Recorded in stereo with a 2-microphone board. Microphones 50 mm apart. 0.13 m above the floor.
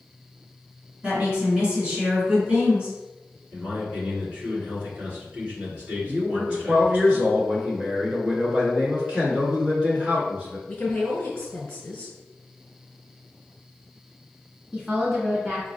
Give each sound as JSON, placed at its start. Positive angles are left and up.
{"t": 1.0, "sound": "a woman speaking", "side_deg": -30, "distance_m": 1.7}
{"t": 3.5, "sound": "a man speaking", "side_deg": -30, "distance_m": 1.8}
{"t": 6.1, "sound": "a man speaking", "side_deg": -25, "distance_m": 1.5}
{"t": 10.7, "sound": "a woman speaking", "side_deg": 25, "distance_m": 1.3}
{"t": 14.7, "sound": "a woman speaking", "side_deg": -15, "distance_m": 1.1}